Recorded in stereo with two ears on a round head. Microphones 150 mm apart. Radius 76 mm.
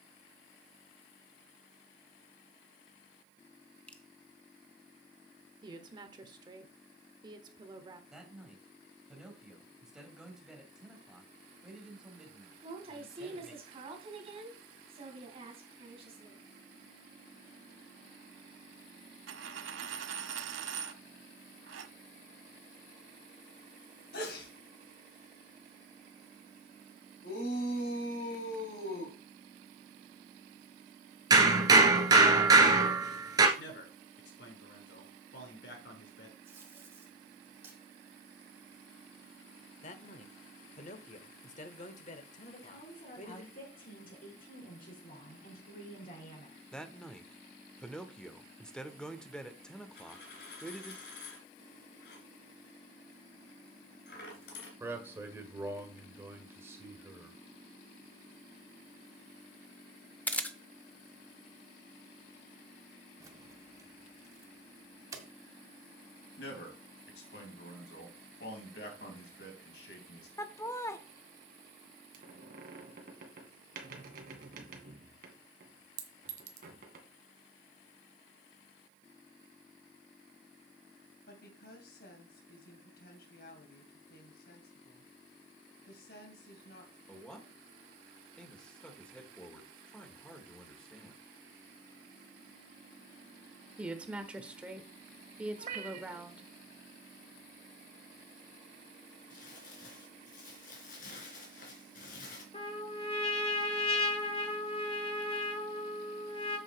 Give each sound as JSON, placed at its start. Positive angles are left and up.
{"t": 3.9, "sound": "dripping", "side_deg": 5, "distance_m": 0.8}
{"t": 5.6, "sound": "a woman speaking", "side_deg": -25, "distance_m": 1.2}
{"t": 8.1, "sound": "a man speaking", "side_deg": -5, "distance_m": 3.0}
{"t": 12.6, "sound": "a woman speaking", "side_deg": -35, "distance_m": 3.0}
{"t": 19.3, "sound": "a dropped coin", "side_deg": -80, "distance_m": 0.9}
{"t": 24.1, "sound": "a sneeze", "side_deg": 65, "distance_m": 3.0}
{"t": 27.2, "sound": "a shout", "side_deg": 55, "distance_m": 3.0}
{"t": 31.3, "sound": "hammering", "side_deg": -25, "distance_m": 2.0}
{"t": 33.6, "sound": "a man speaking", "side_deg": 70, "distance_m": 3.5}
{"t": 36.5, "sound": "tape being pulled", "side_deg": -15, "distance_m": 5.0}
{"t": 39.8, "sound": "a man speaking", "side_deg": 45, "distance_m": 1.1}
{"t": 42.5, "sound": "a woman speaking", "side_deg": 55, "distance_m": 5.5}
{"t": 46.7, "sound": "a man speaking", "side_deg": 5, "distance_m": 0.8}
{"t": 50.0, "sound": "a dropped coin", "side_deg": 65, "distance_m": 3.0}
{"t": 54.8, "sound": "a man speaking", "side_deg": -15, "distance_m": 1.7}
{"t": 60.3, "sound": "a camera shutter", "side_deg": 10, "distance_m": 0.6}
{"t": 63.2, "sound": "keys jangling", "side_deg": -20, "distance_m": 1.5}
{"t": 66.4, "sound": "a man speaking", "side_deg": 70, "distance_m": 3.0}
{"t": 70.4, "sound": "laughter", "side_deg": 15, "distance_m": 0.7}
{"t": 72.1, "sound": "a squeak", "side_deg": -60, "distance_m": 2.0}
{"t": 76.0, "sound": "a clink", "side_deg": -45, "distance_m": 1.6}
{"t": 81.3, "sound": "a woman speaking", "side_deg": 65, "distance_m": 2.5}
{"t": 87.1, "sound": "a man speaking", "side_deg": 5, "distance_m": 1.4}
{"t": 93.8, "sound": "a woman speaking", "side_deg": -5, "distance_m": 1.1}
{"t": 95.6, "sound": "a cat meowing", "side_deg": -45, "distance_m": 1.0}
{"t": 99.3, "sound": "crumpling", "side_deg": 55, "distance_m": 3.5}
{"t": 102.5, "sound": "a trumpet", "side_deg": 35, "distance_m": 1.3}